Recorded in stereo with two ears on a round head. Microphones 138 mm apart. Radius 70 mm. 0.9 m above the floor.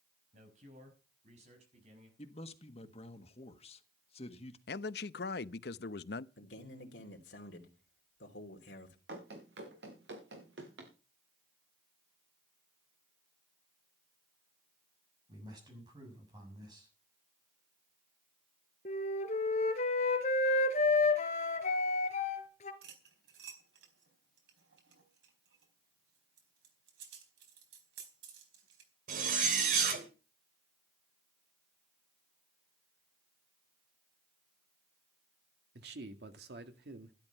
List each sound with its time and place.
0.3 s a man speaking: 45° right (ahead or behind), 5.5 m; by 2.1 s 40° right (ahead or behind), 7.5 m
2.2 s a man speaking: 40° left (ahead or behind), 1.4 m
4.7 s a man speaking: 70° left (ahead or behind), 0.6 m
6.4 s a man speaking: 80° left, 3 m
9.1 s running footsteps: 70° right (ahead or behind), 5 m; by 10.9 s 75° right (ahead or behind), 6 m
15.3 s a man speaking: 25° right (ahead or behind), 7 m
18.9 s a flute: 45° left (ahead or behind), 2.5 m
22.8 s cutlery clinking: 85° right, 4 m
29.1 s a zipper: 55° right (ahead or behind), 3 m
35.8 s a man speaking: 75° right (ahead or behind), 2.0 m